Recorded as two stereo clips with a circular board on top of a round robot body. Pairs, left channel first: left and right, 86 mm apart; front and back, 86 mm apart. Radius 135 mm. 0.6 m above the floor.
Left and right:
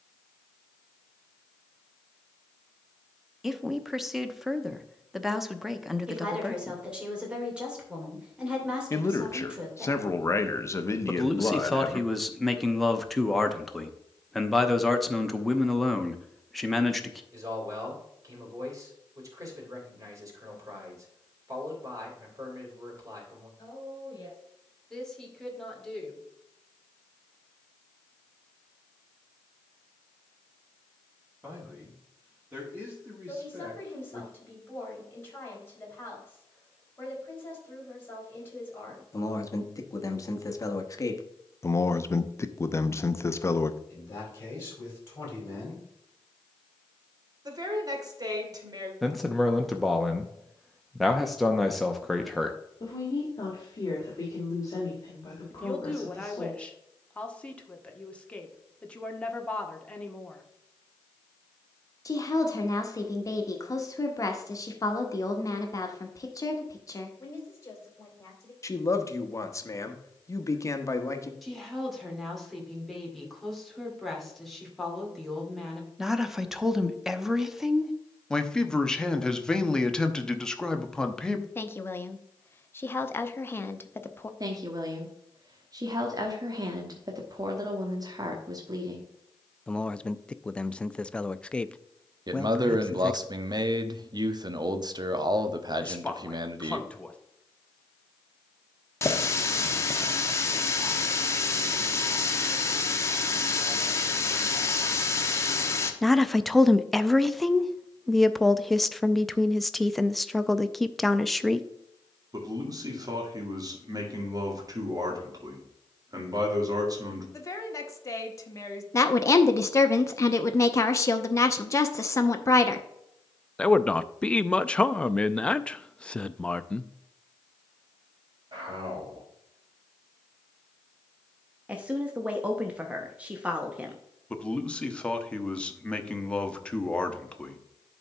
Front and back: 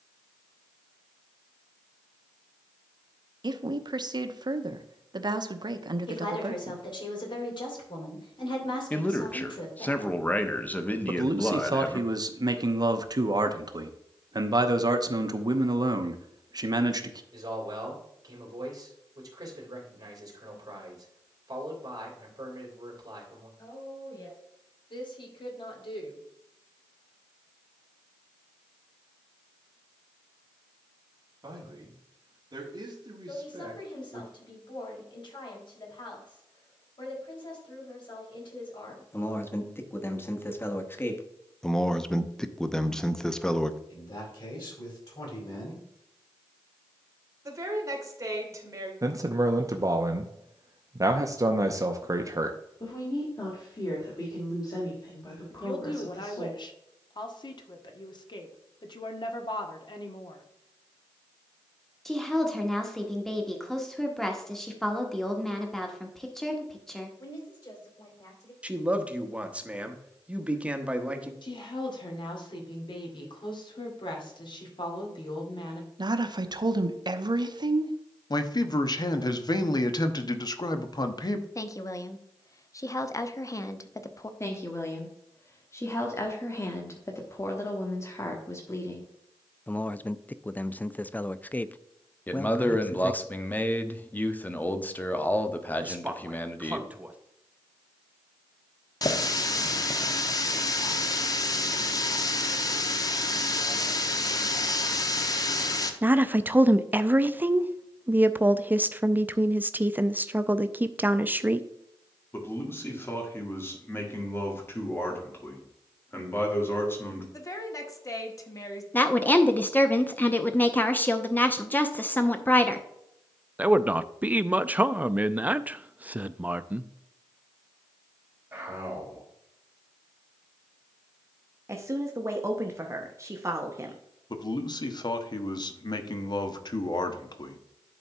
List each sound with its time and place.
3.4 s a woman speaking: 175° right, 0.9 m
6.1 s a woman speaking: 10° right, 3 m
8.9 s a man speaking: 60° left, 1.0 m
11.1 s a man speaking: straight behind, 0.9 m
17.3 s a man speaking: 140° right, 3 m
23.6 s a woman speaking: 45° left, 4.5 m
24.9 s a woman speaking: 5° left, 3 m
31.4 s a man speaking: 155° right, 2 m
33.3 s a woman speaking: 25° left, 4 m
39.1 s a man speaking: 55° left, 1.4 m
41.6 s a man speaking: 80° left, 0.8 m
43.9 s a man speaking: 30° left, 4.5 m
47.5 s a woman speaking: 130° right, 2.5 m
49.0 s a man speaking: straight behind, 0.8 m
52.8 s a woman speaking: 40° left, 2 m
55.5 s a woman speaking: 15° left, 1.6 m
62.0 s a woman speaking: 85° left, 1.5 m
67.2 s a woman speaking: 35° left, 3.5 m
68.6 s a man speaking: 115° left, 1.2 m
71.4 s a woman speaking: straight ahead, 2.5 m
76.0 s a woman speaking: 175° right, 0.9 m
78.3 s a man speaking: 10° left, 1.0 m
81.5 s a woman speaking: 35° left, 0.9 m
84.4 s a woman speaking: 55° right, 1.2 m
89.7 s a man speaking: 35° left, 0.5 m
92.3 s a man speaking: 65° right, 0.9 m
95.8 s a man speaking: 140° left, 1.1 m
99.0 s a running tap: 40° left, 1.0 m
106.0 s a woman speaking: 175° left, 0.6 m
112.3 s a man speaking: 55° right, 2 m
117.3 s a woman speaking: 45° left, 1.6 m
118.9 s a woman speaking: 60° left, 0.8 m
123.6 s a man speaking: 145° left, 0.5 m
128.5 s a man speaking: 115° right, 3.5 m
131.7 s a woman speaking: 155° right, 1.0 m
134.3 s a man speaking: 15° left, 1.1 m